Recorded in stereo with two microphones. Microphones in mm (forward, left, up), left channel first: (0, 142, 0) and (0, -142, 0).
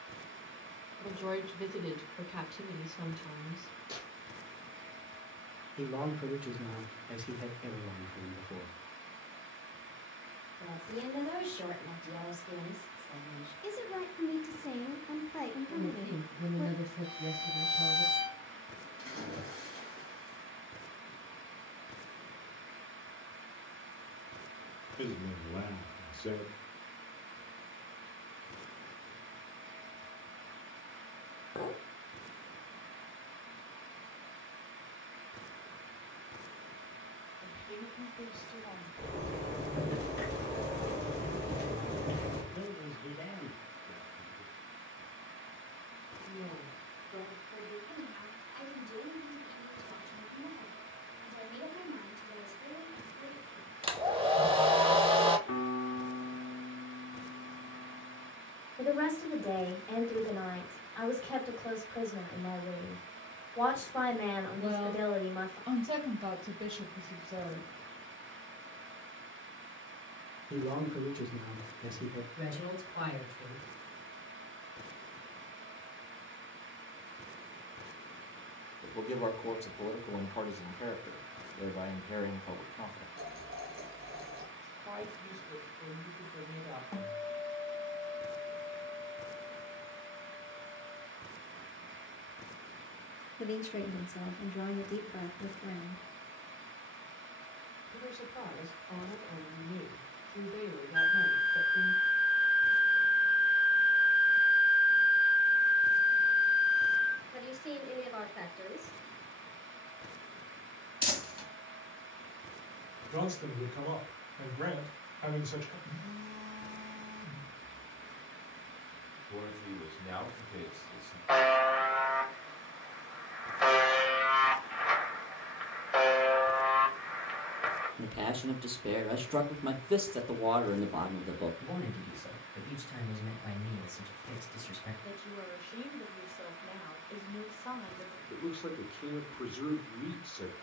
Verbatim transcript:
Well, George visited her captivity sometimes. He longed for riches now as he had ever longed for them before. Well, that's the end of those short-necked yellow skins, said Minch. Is it right for me to sing and play in front of you? When another foot rested on Charlotte. Missus Minch laughed and said, Buildings be damned. No, God forbid. Anyhow, I didn't do anything the Indians watched me from afar, until I made up my mind to rise early and hurry up here. For the rest of the day and through the night, I was kept a close prisoner in my room, watched by a man on whose well, fidelity my fa- on second thoughts, a bishop was absurd. He longed for riches now, as he had Reginald's choir troupe. It will give our courts a political and partisan character, thereby impairing public confidence. It's quite useless for you to bring it up. Levine straightened himself and, drawing a deep breath, looked round. To her surprise, Arnold already knew, through Bailey that night, that things... Have you seen any of our factories? Johnston would come up, and Grant, having such... Com- Dorothy was now convinced that some... In a passion of despair, I struck with my fists at the water in the bottom of the book. I wanted to do so, but each time was met by me as such a fixed disrespect. That you are ashamed of yourself now is no sign that the... It looks like a can of preserved meat, said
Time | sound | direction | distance
1.0 | a woman speaking | centre (ahead or behind) | 1.5 m
3.9 | tearing paper | 15° right (ahead or behind) | 1.8 m
5.8 | a man speaking | 5° right (ahead or behind) | 0.8 m
10.6 | a woman speaking | 20° right (ahead or behind) | 1.7 m
13.6 | a woman speaking | 10° left (ahead or behind) | 0.8 m
15.7 | a woman speaking | 35° right (ahead or behind) | 1.7 m
17.0 | a violin | 25° right (ahead or behind) | 1.1 m
19.0 | a splash | 55° right (ahead or behind) | 2.5 m
25.0 | a man speaking | 20° left (ahead or behind) | 0.8 m
31.6 | a clink | 35° left (ahead or behind) | 0.6 m
37.4 | a woman speaking | 20° left (ahead or behind) | 2 m
39.0 | a zipper | 40° right (ahead or behind) | 1.9 m
42.5 | a man speaking | 20° left (ahead or behind) | 1.6 m
46.2 | a woman speaking | 45° right (ahead or behind) | 3 m
47.9 | a woman speaking | 40° right (ahead or behind) | 3 m
53.8 | a hair dryer | 20° right (ahead or behind) | 0.5 m
55.5 | a piano | 70° left (ahead or behind) | 0.7 m
58.8 | a woman speaking | 10° left (ahead or behind) | 2 m
64.6 | a woman speaking | 20° right (ahead or behind) | 1.4 m
70.5 | a man speaking | 15° right (ahead or behind) | 1.1 m
72.3 | a man speaking | 45° right (ahead or behind) | 2.5 m
78.8 | a man speaking | 25° left (ahead or behind) | 0.8 m
83.2 | boiling | 50° right (ahead or behind) | 1.5 m
84.5 | a woman speaking | 10° right (ahead or behind) | 1.4 m
86.9 | a guitar | 10° left (ahead or behind) | 0.8 m
93.4 | a woman speaking | 30° left (ahead or behind) | 0.9 m
97.9 | a woman speaking | 25° left (ahead or behind) | 1.5 m
100.9 | a flute | centre (ahead or behind) | 1.6 m
107.3 | a woman speaking | centre (ahead or behind) | 0.9 m
111.0 | crumpling | 20° right (ahead or behind) | 1.8 m
113.1 | a man speaking | 45° right (ahead or behind) | 3 m
115.8 | a phone buzzing | 30° right (ahead or behind) | 2.5 m
119.3 | a man speaking | 10° left (ahead or behind) | 1.9 m
121.3 | a buzzer | centre (ahead or behind) | 1.2 m
128.0 | a man speaking | 20° right (ahead or behind) | 0.8 m
131.6 | a man speaking | 10° left (ahead or behind) | 2.5 m
135.0 | a woman speaking | 10° left (ahead or behind) | 1.0 m
138.3 | a man speaking | 20° left (ahead or behind) | 0.8 m